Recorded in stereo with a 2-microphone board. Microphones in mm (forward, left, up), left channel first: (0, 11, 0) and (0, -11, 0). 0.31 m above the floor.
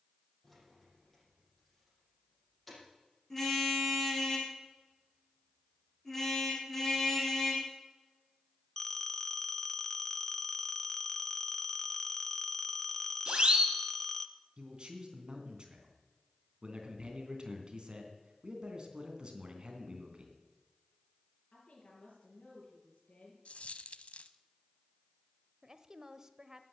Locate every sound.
0.4 s keys jangling: 5° left (ahead or behind), 7.5 m
3.3 s a car horn: 10° left (ahead or behind), 6 m
8.8 s a phone ringing: 15° left (ahead or behind), 0.8 m
13.3 s a siren: 45° right (ahead or behind), 2 m
14.6 s a man speaking: 40° right (ahead or behind), 3.5 m
21.5 s a woman speaking: 70° left (ahead or behind), 5.5 m
23.4 s a dropped coin: 70° left (ahead or behind), 0.8 m
25.6 s a woman speaking: 20° right (ahead or behind), 0.9 m